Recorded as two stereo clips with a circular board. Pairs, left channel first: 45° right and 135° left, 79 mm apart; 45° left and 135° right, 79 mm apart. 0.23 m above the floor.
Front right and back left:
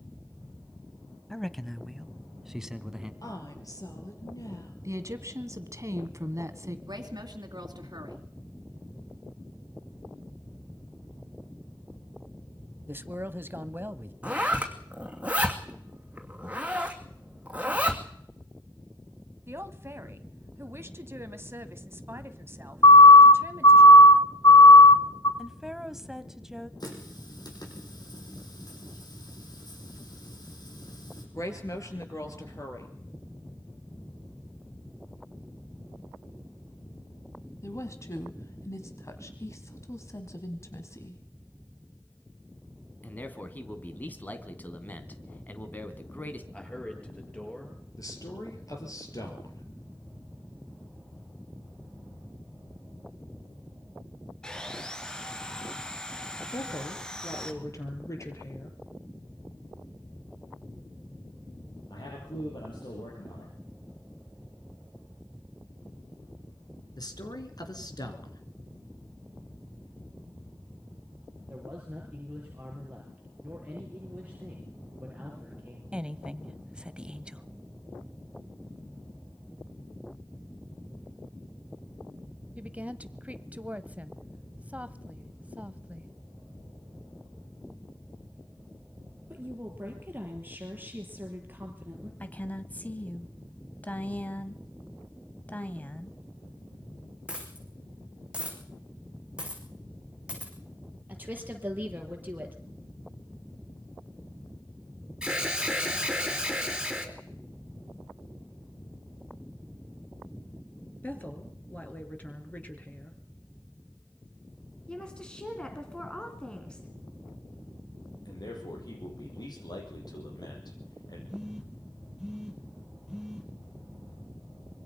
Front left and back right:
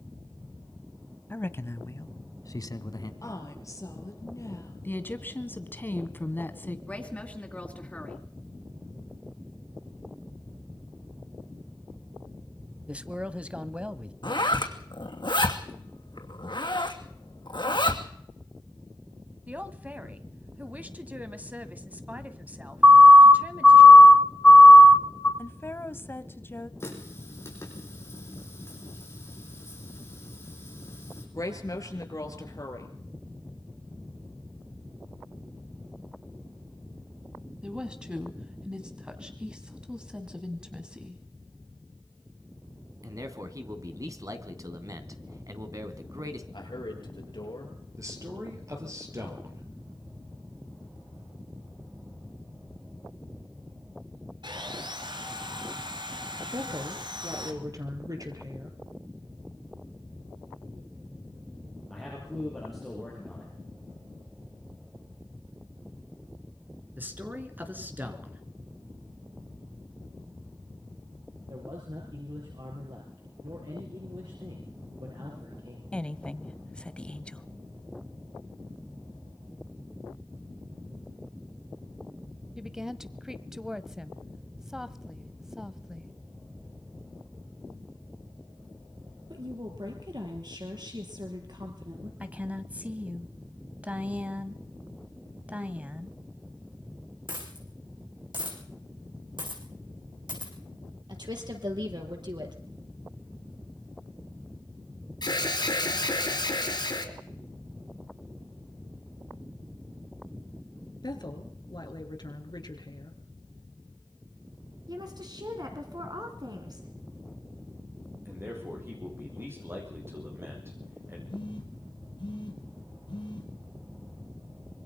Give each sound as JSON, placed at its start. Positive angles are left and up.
{"t": 1.3, "sound": "a man speaking", "azimuth_deg": 35, "distance_m": 1.0}
{"t": 3.2, "sound": "a woman speaking", "azimuth_deg": -5, "distance_m": 4.5}
{"t": 4.8, "sound": "a woman speaking", "azimuth_deg": 100, "distance_m": 1.6}
{"t": 6.9, "sound": "a woman speaking", "azimuth_deg": 115, "distance_m": 2.0}
{"t": 12.9, "sound": "a man speaking", "azimuth_deg": 165, "distance_m": 1.1}
{"t": 14.2, "sound": "a zipper", "azimuth_deg": 60, "distance_m": 2.5}
{"t": 19.5, "sound": "a man speaking", "azimuth_deg": 165, "distance_m": 1.6}
{"t": 22.8, "sound": "a siren", "azimuth_deg": -60, "distance_m": 2.5}
{"t": 25.4, "sound": "a woman speaking", "azimuth_deg": 55, "distance_m": 1.1}
{"t": 26.8, "sound": "a running tap", "azimuth_deg": -15, "distance_m": 6.0}
{"t": 31.4, "sound": "a woman speaking", "azimuth_deg": 0, "distance_m": 4.0}
{"t": 37.6, "sound": "a woman speaking", "azimuth_deg": -60, "distance_m": 2.0}
{"t": 43.0, "sound": "a man speaking", "azimuth_deg": -105, "distance_m": 2.5}
{"t": 46.5, "sound": "a man speaking", "azimuth_deg": 30, "distance_m": 5.5}
{"t": 48.0, "sound": "a man speaking", "azimuth_deg": -85, "distance_m": 6.0}
{"t": 54.4, "sound": "sawing", "azimuth_deg": -125, "distance_m": 2.5}
{"t": 56.5, "sound": "a woman speaking", "azimuth_deg": -95, "distance_m": 4.5}
{"t": 61.9, "sound": "a man speaking", "azimuth_deg": -45, "distance_m": 7.5}
{"t": 67.0, "sound": "a man speaking", "azimuth_deg": -70, "distance_m": 3.5}
{"t": 71.5, "sound": "a man speaking", "azimuth_deg": -155, "distance_m": 5.5}
{"t": 75.9, "sound": "a woman speaking", "azimuth_deg": 85, "distance_m": 0.9}
{"t": 82.6, "sound": "a woman speaking", "azimuth_deg": 150, "distance_m": 1.1}
{"t": 89.3, "sound": "a woman speaking", "azimuth_deg": -160, "distance_m": 4.5}
{"t": 92.2, "sound": "a woman speaking", "azimuth_deg": -85, "distance_m": 1.5}
{"t": 97.3, "sound": "a dropped coin", "azimuth_deg": -150, "distance_m": 6.5}
{"t": 101.1, "sound": "a woman speaking", "azimuth_deg": -160, "distance_m": 5.0}
{"t": 105.2, "sound": "an alarm", "azimuth_deg": 55, "distance_m": 4.0}
{"t": 111.0, "sound": "a woman speaking", "azimuth_deg": 25, "distance_m": 3.5}
{"t": 114.9, "sound": "a woman speaking", "azimuth_deg": -120, "distance_m": 3.0}
{"t": 118.2, "sound": "a man speaking", "azimuth_deg": -75, "distance_m": 8.5}
{"t": 121.3, "sound": "a phone buzzing", "azimuth_deg": 50, "distance_m": 4.5}